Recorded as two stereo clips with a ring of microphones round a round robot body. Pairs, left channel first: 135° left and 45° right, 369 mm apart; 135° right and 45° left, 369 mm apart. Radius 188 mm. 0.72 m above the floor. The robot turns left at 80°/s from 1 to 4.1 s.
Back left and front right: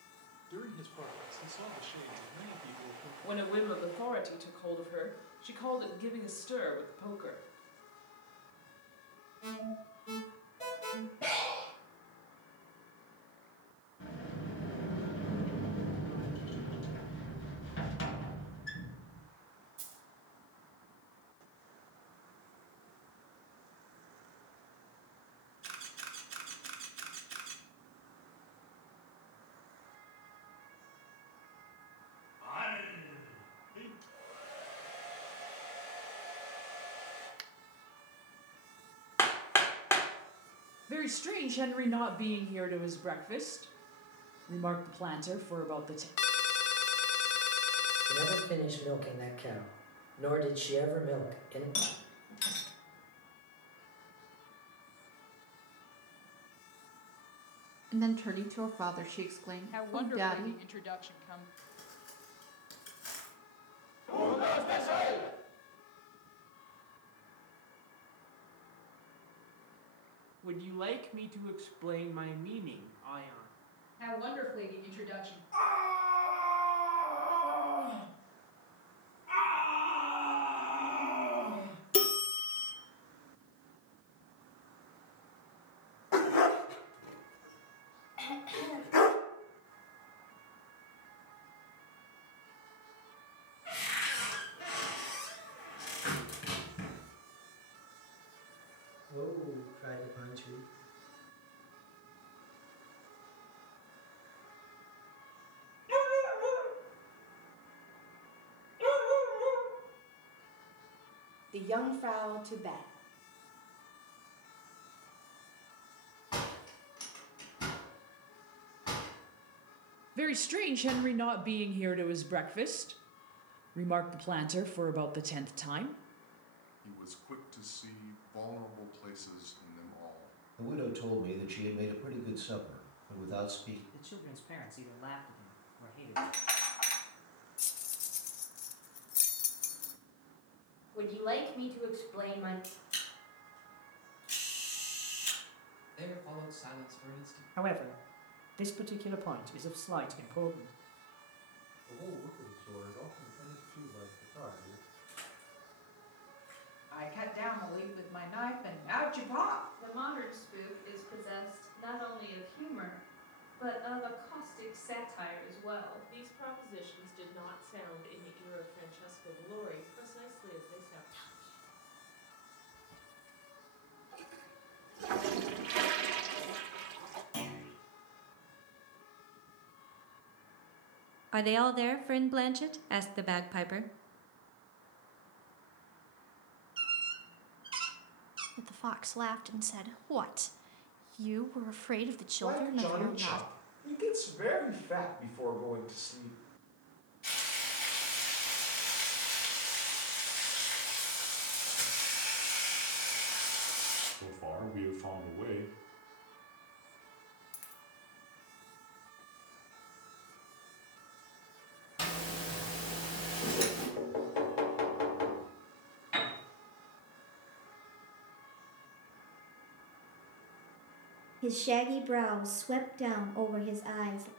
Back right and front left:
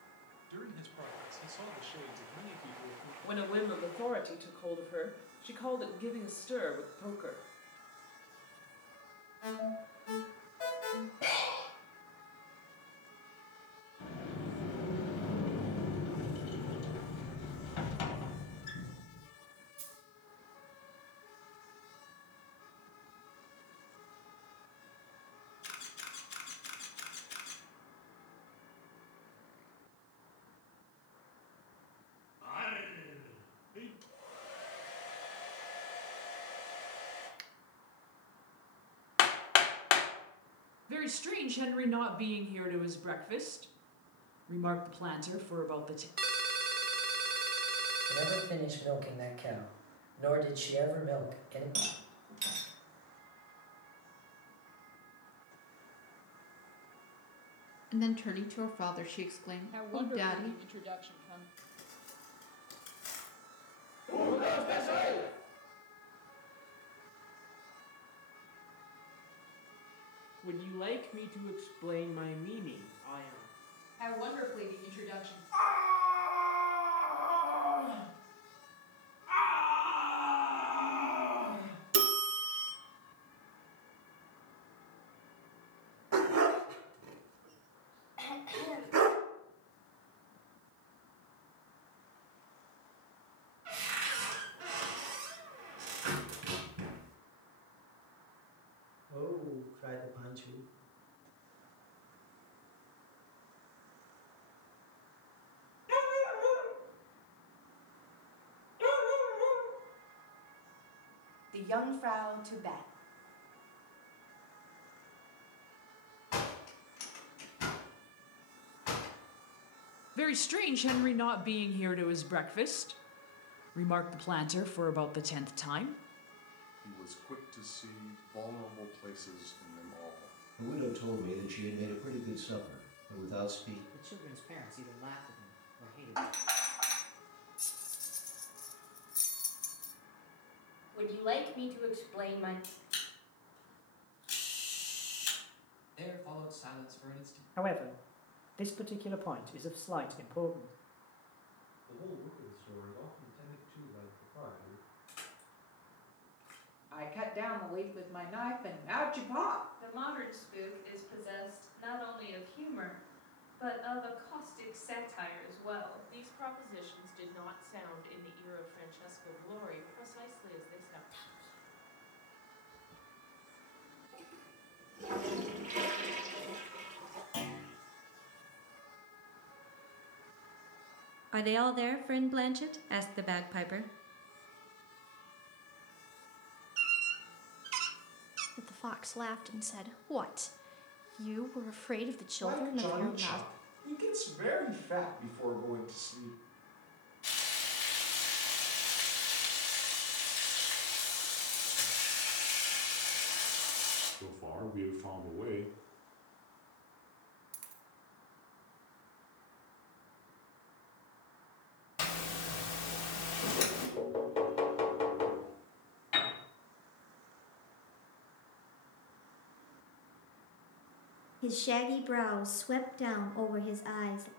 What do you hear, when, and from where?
0.5 s a man speaking: 60° left, 1.5 m; by 3.1 s 115° right, 1.5 m
3.2 s a woman speaking: 150° right, 1.6 m; by 7.4 s 140° left, 1.6 m
9.4 s an alarm: 150° right, 5.5 m
11.2 s breathing: 140° right, 5 m
14.0 s a sliding door: 165° right, 1.6 m
19.8 s a dropped coin: straight ahead, 1.5 m
25.6 s a camera shutter: 85° right, 1.5 m
32.4 s singing: 160° left, 1.7 m
34.0 s a hair dryer: 165° right, 4.5 m
37.4 s a finger snap: 10° right, 0.6 m
39.2 s hammering: 140° right, 1.3 m
40.9 s a woman speaking: 35° left, 1.2 m
46.2 s a ringtone: 110° left, 0.8 m
48.1 s a man speaking: 50° left, 3 m
51.8 s a rattle: 115° left, 1.8 m
57.9 s a woman speaking: 115° right, 1.0 m
59.7 s a woman speaking: 120° left, 0.6 m
61.6 s crumpling: 175° right, 3.5 m
64.1 s a shout: 160° left, 0.8 m
70.4 s a man speaking: 75° right, 1.0 m
74.0 s a woman speaking: 165° right, 5.5 m
75.5 s a scream: 160° right, 2 m
81.9 s a bell: 60° left, 2.5 m
86.1 s a dog barking: 95° left, 0.9 m
88.2 s throat clearing: 145° left, 1.9 m
93.7 s a cupboard door: 70° left, 2.5 m
99.1 s a man speaking: 15° left, 3 m
105.9 s a dog barking: 150° right, 3.5 m
111.5 s a woman speaking: 30° left, 1.5 m
116.3 s a door slam: 145° right, 4 m
120.2 s a woman speaking: 105° right, 0.7 m
126.8 s a man speaking: 150° left, 1.3 m
130.6 s a man speaking: 20° left, 3 m
133.9 s a man speaking: 105° left, 1.1 m
136.2 s a doorbell: 110° left, 1.7 m
137.6 s keys jangling: 145° left, 0.7 m
140.9 s a man speaking: 145° right, 3.5 m
142.6 s a camera shutter: 155° right, 4 m
146.0 s a man speaking: 145° right, 4.5 m
147.6 s a man speaking: 50° right, 1.1 m
151.9 s a man speaking: 135° right, 3.5 m
155.1 s crushing: 140° right, 5 m
156.9 s a woman speaking: 130° left, 1.7 m
159.8 s a woman speaking: 145° right, 3.5 m
166.1 s a woman speaking: 155° right, 2.5 m
171.1 s whispering: 175° right, 3.5 m
172.7 s a toilet flushing: 25° right, 0.7 m
177.3 s a clunk: 165° right, 4 m
181.3 s a woman speaking: 5° right, 0.6 m
186.8 s a squeak: 30° left, 0.6 m
188.6 s a woman speaking: 45° right, 0.6 m
192.4 s a man speaking: 55° left, 3 m
197.2 s frying: 160° right, 3.5 m
204.2 s a man speaking: 10° right, 1.6 m
207.5 s a dropped coin: 75° left, 1.3 m
212.0 s a zipper: 150° right, 2.5 m
214.0 s knocking: 150° left, 1.8 m
216.1 s a piano: 140° right, 5.5 m
221.4 s a woman speaking: 105° right, 1.1 m